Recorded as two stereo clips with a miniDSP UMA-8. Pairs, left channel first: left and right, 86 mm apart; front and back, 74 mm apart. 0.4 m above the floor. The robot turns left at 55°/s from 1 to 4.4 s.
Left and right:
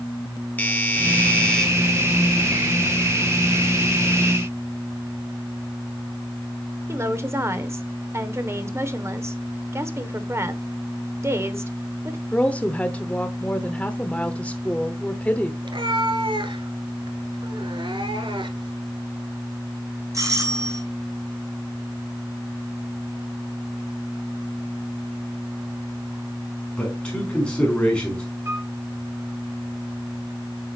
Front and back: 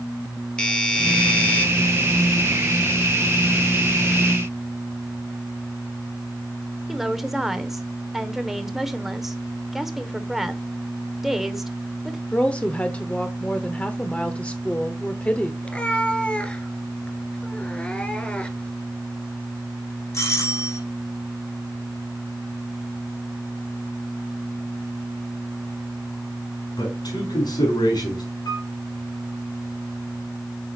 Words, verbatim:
He lowered his eyes, and remained motionless, gasping for breath, dazed, with... Girls who had to walk more than half a mile to school were pitied. But two considerations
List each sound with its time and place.
0.6 s a doorbell: 55° left, 1.5 m; by 1.7 s 20° left, 1.5 m
6.9 s a woman speaking: 100° right, 1.0 m
12.3 s a woman speaking: 40° left, 0.8 m
15.6 s a cat meowing: 75° right, 0.9 m
20.1 s a doorbell: 45° right, 4.5 m
26.8 s a man speaking: 10° left, 4.5 m
28.4 s a piano: 30° right, 3.5 m